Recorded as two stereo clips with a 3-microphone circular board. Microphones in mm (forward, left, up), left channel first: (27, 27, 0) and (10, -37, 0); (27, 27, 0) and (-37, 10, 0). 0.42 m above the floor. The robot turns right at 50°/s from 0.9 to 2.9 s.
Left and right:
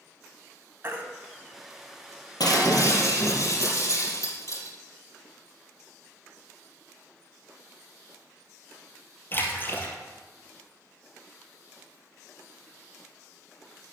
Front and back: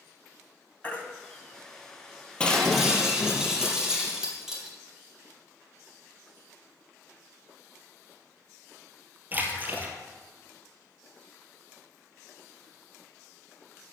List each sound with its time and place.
0.8 s a baby crying: 50° right, 1.3 m; by 1.0 s 45° right, 1.3 m
2.4 s breaking glass: 85° left, 3 m; by 4.8 s 110° left, 3 m
9.3 s a splash: 135° left, 2 m